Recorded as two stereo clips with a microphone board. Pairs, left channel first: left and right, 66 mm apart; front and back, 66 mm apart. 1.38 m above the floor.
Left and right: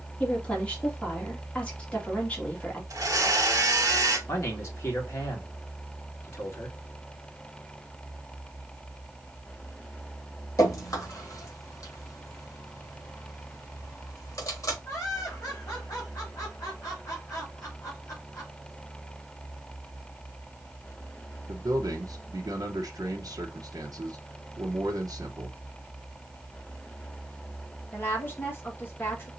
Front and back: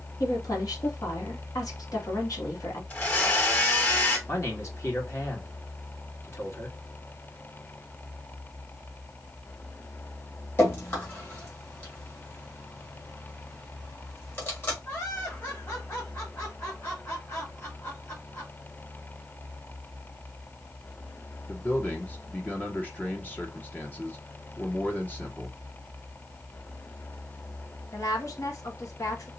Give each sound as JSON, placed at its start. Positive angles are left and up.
{"t": 0.2, "sound": "a woman speaking", "azimuth_deg": 20, "distance_m": 2.0}
{"t": 2.9, "sound": "a blender", "azimuth_deg": -65, "distance_m": 1.8}
{"t": 4.3, "sound": "a man speaking", "azimuth_deg": 45, "distance_m": 2.0}
{"t": 10.6, "sound": "dripping", "azimuth_deg": 55, "distance_m": 2.5}
{"t": 14.8, "sound": "laughter", "azimuth_deg": 55, "distance_m": 2.5}
{"t": 21.5, "sound": "a man speaking", "azimuth_deg": -65, "distance_m": 0.9}
{"t": 27.9, "sound": "a woman speaking", "azimuth_deg": 35, "distance_m": 1.4}